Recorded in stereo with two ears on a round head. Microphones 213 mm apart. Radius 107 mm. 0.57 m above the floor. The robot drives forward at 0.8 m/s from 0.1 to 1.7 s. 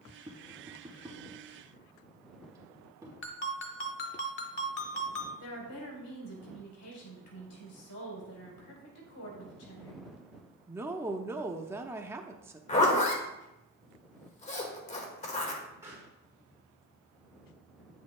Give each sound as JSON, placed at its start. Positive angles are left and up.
{"t": 0.3, "sound": "tapping", "side_deg": -25, "distance_m": 1.3}
{"t": 3.2, "sound": "a ringtone", "side_deg": 55, "distance_m": 1.3}
{"t": 5.4, "sound": "a woman speaking", "side_deg": 75, "distance_m": 2.5}
{"t": 10.7, "sound": "a woman speaking", "side_deg": -10, "distance_m": 0.6}
{"t": 12.7, "sound": "a zipper", "side_deg": 30, "distance_m": 1.6}
{"t": 15.8, "sound": "a pop", "side_deg": -15, "distance_m": 4.5}